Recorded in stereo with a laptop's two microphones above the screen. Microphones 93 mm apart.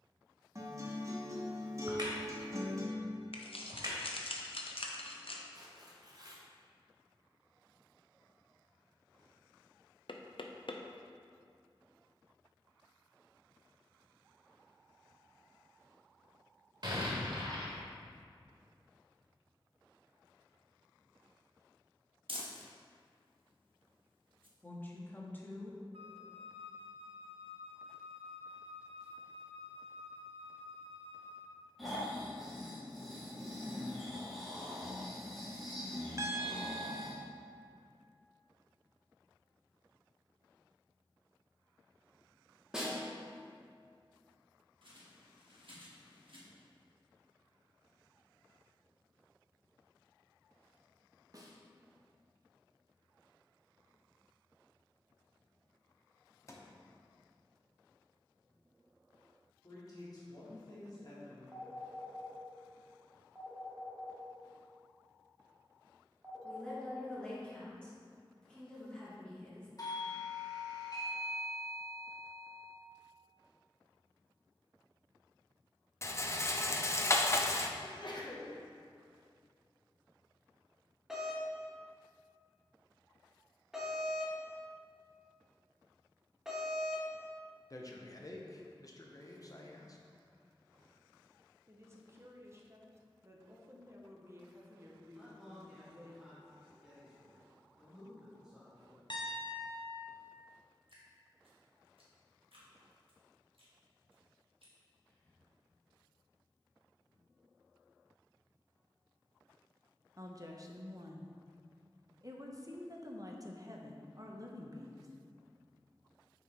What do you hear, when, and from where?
0.6 s a guitar: 35° right (ahead or behind), 1.1 m
1.9 s a crack: 50° right (ahead or behind), 1.3 m
3.3 s keys jangling: 80° left, 0.7 m
5.5 s tearing paper: 45° right (ahead or behind), 0.8 m
10.1 s knocking: 65° left (ahead or behind), 0.5 m
16.8 s an explosion: 50° right (ahead or behind), 1.3 m
22.3 s crumpling: 70° right (ahead or behind), 1.0 m
24.6 s a woman speaking: 20° left (ahead or behind), 1.3 m
25.9 s a flute: 75° right (ahead or behind), 0.6 m
31.8 s snoring: centre (ahead or behind), 1.2 m
36.2 s a piano: 30° right (ahead or behind), 0.5 m
42.7 s a snare drum: 5° right (ahead or behind), 1.2 m
44.8 s a bird: 65° right (ahead or behind), 1.3 m
51.3 s a snare drum: 40° right (ahead or behind), 0.8 m
56.5 s a thud: 30° left (ahead or behind), 0.8 m
59.6 s a man speaking: 40° left (ahead or behind), 1.9 m
61.5 s a phone ringing: 25° right (ahead or behind), 1.0 m
66.4 s a woman speaking: 10° left (ahead or behind), 1.4 m
69.8 s a doorbell: 40° left (ahead or behind), 1.4 m
76.0 s a rattle: 30° left (ahead or behind), 0.5 m
77.8 s a sneeze: 50° left (ahead or behind), 1.1 m
81.1 s a doorbell: 5° right (ahead or behind), 1.0 m
87.7 s a man speaking: 40° left (ahead or behind), 0.7 m
91.7 s a woman speaking: 30° right (ahead or behind), 0.8 m
95.1 s a man speaking: 5° right (ahead or behind), 1.9 m
99.1 s a piano: 55° left (ahead or behind), 0.7 m
100.9 s dripping: 70° right (ahead or behind), 1.4 m
105.1 s whispering: 20° left (ahead or behind), 0.5 m
110.2 s a woman speaking: 40° right (ahead or behind), 0.8 m